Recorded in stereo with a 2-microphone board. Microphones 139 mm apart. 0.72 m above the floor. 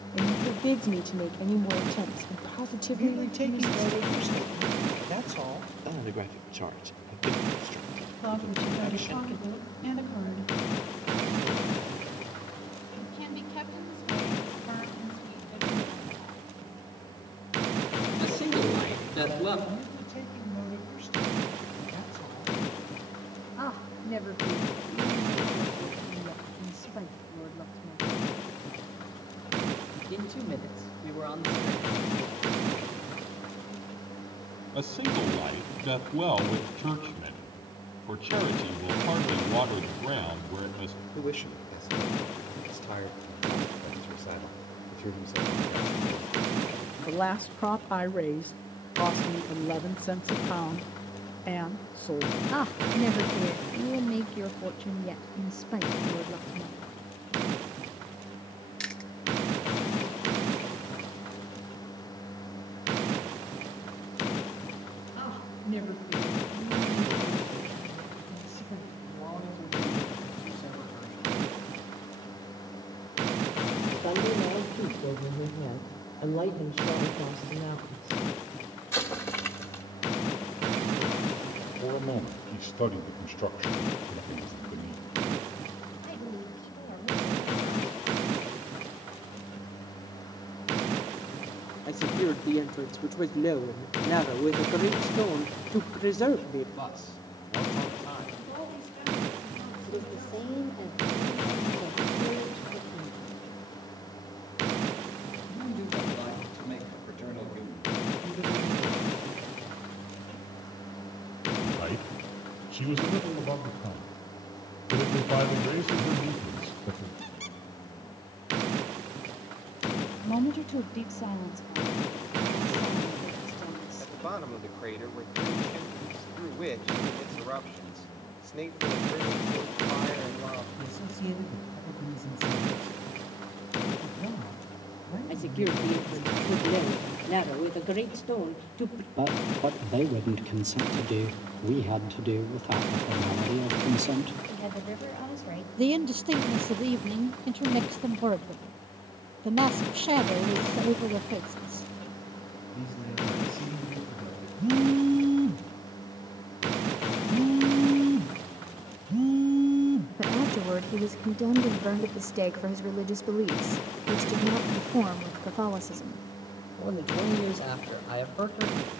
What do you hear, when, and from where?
0.1 s a woman speaking: 35° left (ahead or behind), 1.1 m
2.9 s a man speaking: 60° right (ahead or behind), 1.7 m
5.8 s a man speaking: 70° right (ahead or behind), 1.6 m
8.2 s a woman speaking: 60° left (ahead or behind), 4.5 m
13.0 s a woman speaking: 35° left (ahead or behind), 5.5 m
18.2 s a man speaking: 40° left (ahead or behind), 7.5 m
19.7 s a man speaking: 55° left (ahead or behind), 5 m
23.6 s a woman speaking: 20° left (ahead or behind), 1.7 m
30.1 s a man speaking: 30° left (ahead or behind), 3 m
34.7 s a man speaking: 45° right (ahead or behind), 1.6 m
41.1 s a man speaking: 65° left (ahead or behind), 3 m
47.1 s a woman speaking: 10° left (ahead or behind), 0.9 m
52.5 s a woman speaking: 5° left (ahead or behind), 0.6 m
58.8 s chewing: 5° left (ahead or behind), 1.3 m
65.2 s a woman speaking: 55° left (ahead or behind), 9 m
69.0 s a man speaking: 35° left (ahead or behind), 4.5 m
74.0 s a woman speaking: 70° left (ahead or behind), 3 m
78.9 s an explosion: 20° left (ahead or behind), 2.5 m
81.8 s a man speaking: 70° left (ahead or behind), 2.5 m
86.0 s a woman speaking: 80° left, 3.5 m
91.9 s a woman speaking: 25° left (ahead or behind), 1.2 m
96.8 s a man speaking: 30° left (ahead or behind), 5.5 m
98.4 s a woman speaking: 80° left, 6.5 m
99.9 s a woman speaking: 35° left (ahead or behind), 2 m
105.5 s a man speaking: 60° left (ahead or behind), 10 m
111.6 s a man speaking: 45° left (ahead or behind), 3 m
117.2 s a squeak: 55° left (ahead or behind), 2.5 m
120.2 s a woman speaking: 55° left (ahead or behind), 1.1 m
124.0 s a man speaking: 5° left (ahead or behind), 2.5 m
130.8 s a man speaking: 25° left (ahead or behind), 5.5 m
135.3 s a woman speaking: 65° left (ahead or behind), 1.9 m
139.2 s a man speaking: 60° right (ahead or behind), 1.6 m
144.5 s a woman speaking: 60° left (ahead or behind), 3.5 m
145.8 s a man speaking: 45° right (ahead or behind), 0.6 m
152.7 s a man speaking: 85° left, 8 m
154.6 s a phone buzzing: 35° right (ahead or behind), 1.1 m
160.2 s a woman speaking: 20° right (ahead or behind), 1.1 m
166.8 s a man speaking: 45° left (ahead or behind), 2.5 m